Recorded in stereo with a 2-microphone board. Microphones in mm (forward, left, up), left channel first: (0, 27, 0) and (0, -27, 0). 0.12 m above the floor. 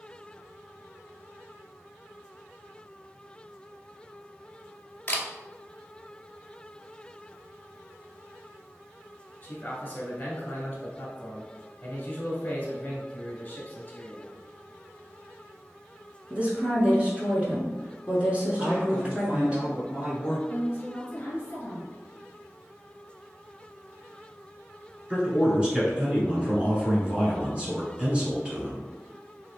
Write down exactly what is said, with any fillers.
Chief Officer would then climb onto the platform, and his usual phrase would ring through the ship's interior. This crime, they destroyed him. Well, their sister I proved pregnant. I want to find out what my work... Mister Watson, I'm Sam. Strict orders kept anyone from offering violence or insult to him.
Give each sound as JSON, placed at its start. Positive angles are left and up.
{"t": 5.1, "sound": "a camera shutter", "side_deg": 35, "distance_m": 0.6}
{"t": 9.4, "sound": "a man speaking", "side_deg": 30, "distance_m": 1.2}
{"t": 16.3, "sound": "a woman speaking", "side_deg": -25, "distance_m": 1.2}
{"t": 18.6, "sound": "a man speaking", "side_deg": -25, "distance_m": 1.9}
{"t": 20.5, "sound": "a woman speaking", "side_deg": 40, "distance_m": 1.5}
{"t": 25.1, "sound": "a man speaking", "side_deg": -20, "distance_m": 1.1}